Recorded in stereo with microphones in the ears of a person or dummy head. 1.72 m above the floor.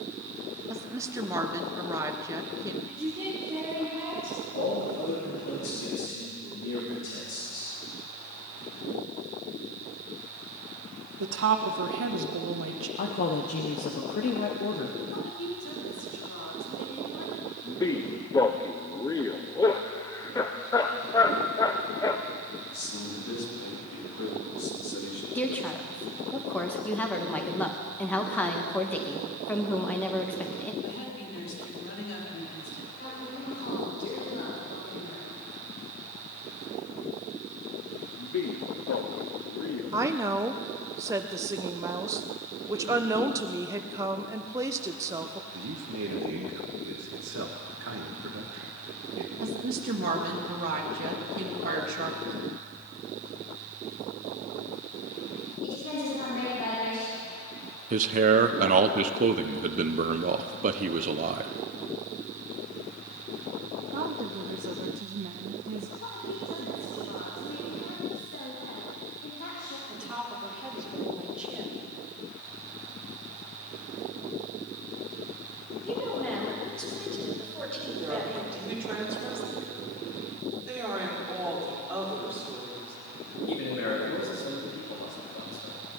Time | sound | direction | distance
0.7 | a woman speaking | 10° right (ahead or behind) | 1.2 m
2.8 | a woman speaking | 15° right (ahead or behind) | 4.5 m
4.5 | a man speaking | 85° left | 3 m
11.2 | a woman speaking | 75° right (ahead or behind) | 1.5 m
13.0 | a woman speaking | 40° left (ahead or behind) | 1.0 m
15.1 | a woman speaking | 75° left (ahead or behind) | 4.5 m
17.5 | a man speaking | 25° left (ahead or behind) | 0.6 m
22.7 | a man speaking | 80° left | 3.5 m
25.4 | a woman speaking | 5° left (ahead or behind) | 1.4 m
30.8 | a woman speaking | 70° left (ahead or behind) | 4.5 m
33.0 | a woman speaking | 60° left (ahead or behind) | 6.5 m
38.0 | a man speaking | 65° left (ahead or behind) | 0.6 m
39.9 | a woman speaking | 10° right (ahead or behind) | 0.9 m
45.5 | a man speaking | 65° right (ahead or behind) | 1.4 m
49.4 | a woman speaking | 45° right (ahead or behind) | 1.7 m
55.6 | a woman speaking | 80° left | 5.5 m
57.9 | a man speaking | 35° right (ahead or behind) | 0.8 m
63.9 | a woman speaking | 40° right (ahead or behind) | 0.5 m
66.0 | a woman speaking | 65° left (ahead or behind) | 2.5 m
69.9 | a woman speaking | centre (ahead or behind) | 3.5 m
75.8 | a woman speaking | 10° left (ahead or behind) | 5 m
78.0 | a woman speaking | 5° right (ahead or behind) | 5 m
83.5 | a man speaking | 70° left (ahead or behind) | 3.5 m